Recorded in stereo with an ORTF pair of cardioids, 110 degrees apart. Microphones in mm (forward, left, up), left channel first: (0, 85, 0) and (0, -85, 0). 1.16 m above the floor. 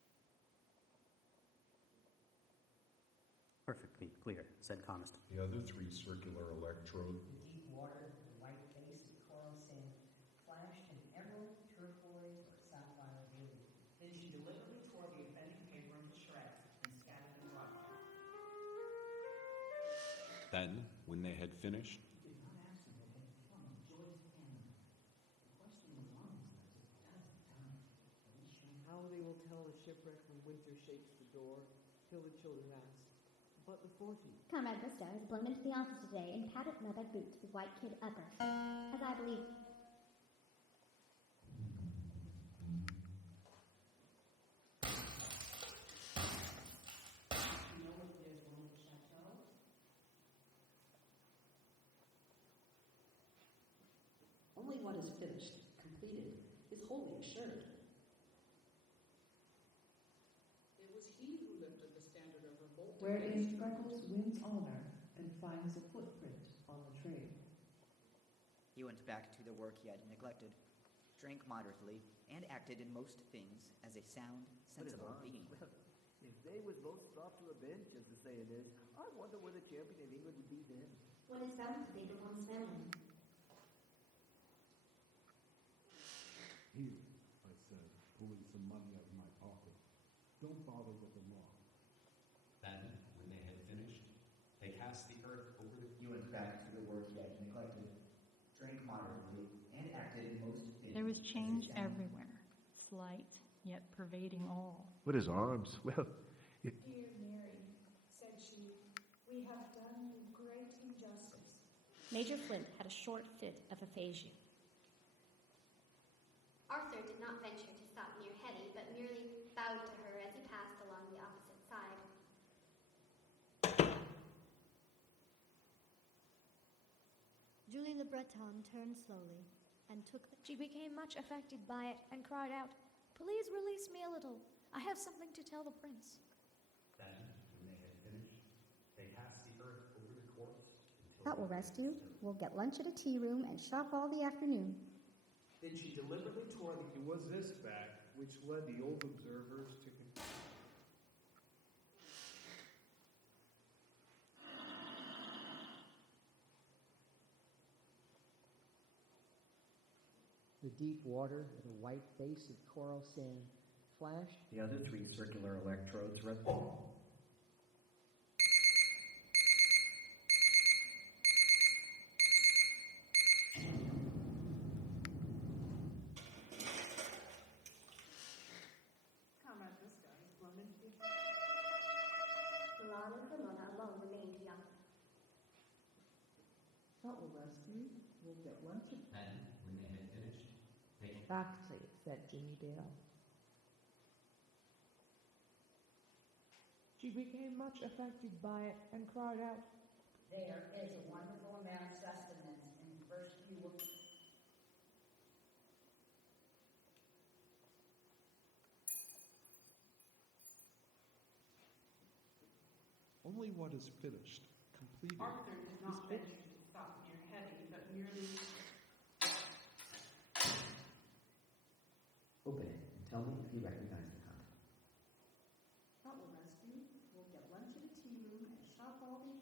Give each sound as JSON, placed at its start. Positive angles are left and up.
{"t": 3.7, "sound": "a man speaking", "azimuth_deg": 15, "distance_m": 0.5}
{"t": 5.3, "sound": "a man speaking", "azimuth_deg": 40, "distance_m": 1.8}
{"t": 7.3, "sound": "a man speaking", "azimuth_deg": 35, "distance_m": 6.0}
{"t": 14.0, "sound": "a woman speaking", "azimuth_deg": -50, "distance_m": 6.0}
{"t": 17.4, "sound": "a flute", "azimuth_deg": 40, "distance_m": 3.0}
{"t": 20.5, "sound": "a man speaking", "azimuth_deg": 40, "distance_m": 0.6}
{"t": 22.1, "sound": "a man speaking", "azimuth_deg": 30, "distance_m": 3.0}
{"t": 28.8, "sound": "a man speaking", "azimuth_deg": 45, "distance_m": 1.0}
{"t": 34.5, "sound": "a woman speaking", "azimuth_deg": 25, "distance_m": 0.8}
{"t": 38.4, "sound": "a guitar", "azimuth_deg": 55, "distance_m": 1.8}
{"t": 41.4, "sound": "laughter", "azimuth_deg": -10, "distance_m": 4.5}
{"t": 44.8, "sound": "breaking glass", "azimuth_deg": -30, "distance_m": 3.0}
{"t": 47.6, "sound": "a woman speaking", "azimuth_deg": -45, "distance_m": 6.5}
{"t": 54.6, "sound": "a man speaking", "azimuth_deg": -30, "distance_m": 3.0}
{"t": 60.8, "sound": "a woman speaking", "azimuth_deg": 30, "distance_m": 3.0}
{"t": 63.0, "sound": "a woman speaking", "azimuth_deg": 20, "distance_m": 1.9}
{"t": 68.8, "sound": "a man speaking", "azimuth_deg": 0, "distance_m": 1.0}
{"t": 74.8, "sound": "a man speaking", "azimuth_deg": 10, "distance_m": 1.5}
{"t": 81.3, "sound": "a woman speaking", "azimuth_deg": -50, "distance_m": 3.5}
{"t": 86.7, "sound": "a man speaking", "azimuth_deg": -60, "distance_m": 0.8}
{"t": 92.6, "sound": "a man speaking", "azimuth_deg": 45, "distance_m": 2.5}
{"t": 96.0, "sound": "a man speaking", "azimuth_deg": -25, "distance_m": 6.5}
{"t": 100.9, "sound": "a woman speaking", "azimuth_deg": 10, "distance_m": 0.6}
{"t": 105.1, "sound": "a man speaking", "azimuth_deg": -5, "distance_m": 0.5}
{"t": 106.8, "sound": "a woman speaking", "azimuth_deg": 30, "distance_m": 4.5}
{"t": 112.1, "sound": "a woman speaking", "azimuth_deg": -35, "distance_m": 0.8}
{"t": 116.7, "sound": "a woman speaking", "azimuth_deg": 5, "distance_m": 4.0}
{"t": 123.6, "sound": "a door slam", "azimuth_deg": 40, "distance_m": 0.6}
{"t": 127.7, "sound": "a woman speaking", "azimuth_deg": -45, "distance_m": 0.6}
{"t": 130.4, "sound": "a woman speaking", "azimuth_deg": 0, "distance_m": 0.8}
{"t": 137.0, "sound": "a man speaking", "azimuth_deg": -15, "distance_m": 4.5}
{"t": 141.2, "sound": "a woman speaking", "azimuth_deg": -20, "distance_m": 0.6}
{"t": 145.6, "sound": "a woman speaking", "azimuth_deg": 15, "distance_m": 3.5}
{"t": 146.9, "sound": "a man speaking", "azimuth_deg": -50, "distance_m": 1.6}
{"t": 150.2, "sound": "a gunshot", "azimuth_deg": 0, "distance_m": 2.0}
{"t": 154.4, "sound": "breathing", "azimuth_deg": -20, "distance_m": 1.8}
{"t": 160.6, "sound": "a man speaking", "azimuth_deg": -30, "distance_m": 0.5}
{"t": 164.5, "sound": "a man speaking", "azimuth_deg": -10, "distance_m": 2.0}
{"t": 166.4, "sound": "a whoosh", "azimuth_deg": 40, "distance_m": 2.5}
{"t": 168.4, "sound": "an alarm", "azimuth_deg": -40, "distance_m": 1.8}
{"t": 173.5, "sound": "an explosion", "azimuth_deg": 10, "distance_m": 8.0}
{"t": 176.2, "sound": "cutlery clinking", "azimuth_deg": -45, "distance_m": 1.4}
{"t": 179.4, "sound": "a woman speaking", "azimuth_deg": 15, "distance_m": 3.5}
{"t": 181.0, "sound": "a violin", "azimuth_deg": -20, "distance_m": 2.5}
{"t": 182.8, "sound": "a woman speaking", "azimuth_deg": 10, "distance_m": 4.0}
{"t": 187.0, "sound": "a woman speaking", "azimuth_deg": -20, "distance_m": 2.0}
{"t": 189.1, "sound": "a man speaking", "azimuth_deg": 20, "distance_m": 8.0}
{"t": 191.3, "sound": "a woman speaking", "azimuth_deg": -25, "distance_m": 0.6}
{"t": 197.0, "sound": "a woman speaking", "azimuth_deg": -40, "distance_m": 0.7}
{"t": 200.3, "sound": "a woman speaking", "azimuth_deg": -15, "distance_m": 7.5}
{"t": 203.8, "sound": "a microwave", "azimuth_deg": 45, "distance_m": 1.7}
{"t": 208.9, "sound": "a bell", "azimuth_deg": 10, "distance_m": 1.4}
{"t": 213.2, "sound": "a man speaking", "azimuth_deg": -40, "distance_m": 0.8}
{"t": 215.2, "sound": "a woman speaking", "azimuth_deg": 10, "distance_m": 6.0}
{"t": 218.4, "sound": "a door slam", "azimuth_deg": 5, "distance_m": 7.0}
{"t": 222.4, "sound": "a man speaking", "azimuth_deg": 20, "distance_m": 1.9}
{"t": 226.0, "sound": "a woman speaking", "azimuth_deg": 20, "distance_m": 3.0}